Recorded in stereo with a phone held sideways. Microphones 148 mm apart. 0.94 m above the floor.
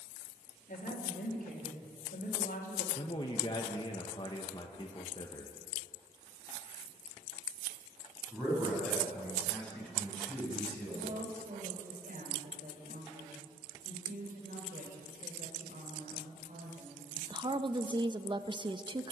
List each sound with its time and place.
0.7 s a woman speaking: 75° left (ahead or behind), 3 m
3.0 s a man speaking: 30° left (ahead or behind), 1.1 m
8.3 s a man speaking: 5° left (ahead or behind), 7.5 m
10.9 s a woman speaking: 75° right (ahead or behind), 4.5 m
17.3 s a woman speaking: 30° right (ahead or behind), 0.6 m